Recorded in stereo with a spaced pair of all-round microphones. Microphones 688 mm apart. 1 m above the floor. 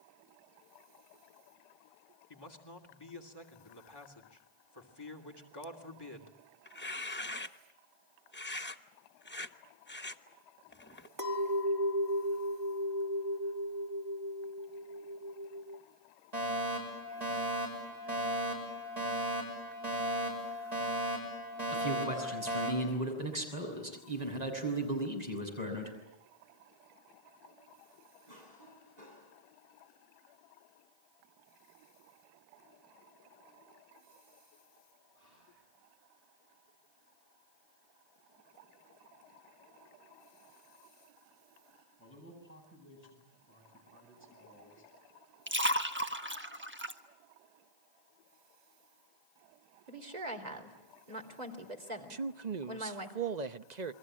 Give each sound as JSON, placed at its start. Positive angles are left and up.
{"t": 2.3, "sound": "a man speaking", "side_deg": 35, "distance_m": 3.0}
{"t": 6.7, "sound": "tearing paper", "side_deg": 15, "distance_m": 1.0}
{"t": 11.2, "sound": "a clink", "side_deg": -45, "distance_m": 2.0}
{"t": 16.3, "sound": "a fire alarm", "side_deg": -70, "distance_m": 8.5}
{"t": 21.7, "sound": "a man speaking", "side_deg": -75, "distance_m": 6.5}
{"t": 28.3, "sound": "a cough", "side_deg": -75, "distance_m": 9.0}
{"t": 35.1, "sound": "whispering", "side_deg": -65, "distance_m": 8.0}
{"t": 42.0, "sound": "a man speaking", "side_deg": 15, "distance_m": 9.0}
{"t": 45.5, "sound": "a splash", "side_deg": -15, "distance_m": 1.3}
{"t": 49.9, "sound": "a woman speaking", "side_deg": -85, "distance_m": 3.5}
{"t": 52.1, "sound": "a man speaking", "side_deg": -80, "distance_m": 1.0}